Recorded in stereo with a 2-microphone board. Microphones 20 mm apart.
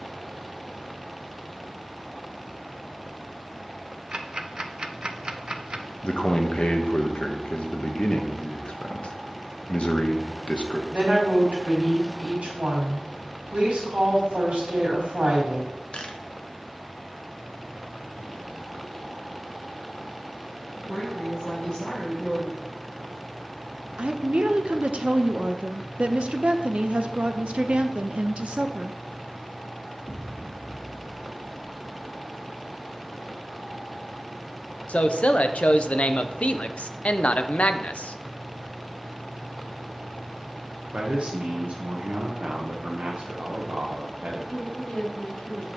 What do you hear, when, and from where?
4.1 s ticking: 40° right (ahead or behind), 0.5 m
6.0 s a man speaking: 65° left (ahead or behind), 0.9 m
10.9 s a woman speaking: 85° right, 3 m
15.9 s a camera shutter: 55° left (ahead or behind), 0.8 m
20.9 s a woman speaking: 20° left (ahead or behind), 3.5 m
24.0 s a woman speaking: 60° right (ahead or behind), 0.6 m
30.0 s an explosion: 45° right (ahead or behind), 0.7 m
34.9 s a man speaking: 75° left (ahead or behind), 0.5 m
40.9 s a man speaking: 65° right (ahead or behind), 0.9 m
44.5 s a woman speaking: 70° left (ahead or behind), 2.5 m